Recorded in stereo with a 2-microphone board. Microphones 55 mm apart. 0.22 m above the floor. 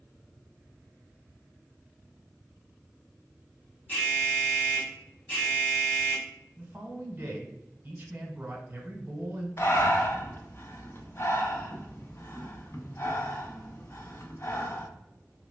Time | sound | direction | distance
3.9 | an alarm | 30° left (ahead or behind) | 1.5 m
6.6 | a man speaking | 30° right (ahead or behind) | 1.0 m
9.6 | breathing | 50° left (ahead or behind) | 0.5 m